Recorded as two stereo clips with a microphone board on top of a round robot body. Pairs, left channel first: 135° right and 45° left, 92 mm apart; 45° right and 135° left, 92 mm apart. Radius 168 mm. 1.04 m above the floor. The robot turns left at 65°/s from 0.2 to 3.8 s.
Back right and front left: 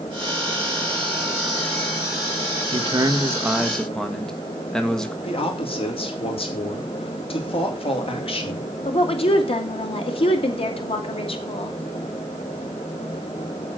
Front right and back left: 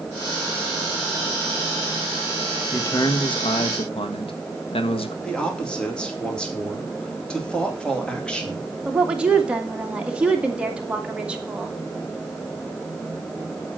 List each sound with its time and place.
2.7 s a man speaking: 20° left, 1.9 m; by 5.1 s 50° right, 1.9 m
5.2 s a man speaking: 125° right, 3.5 m
8.8 s a woman speaking: 145° right, 2.5 m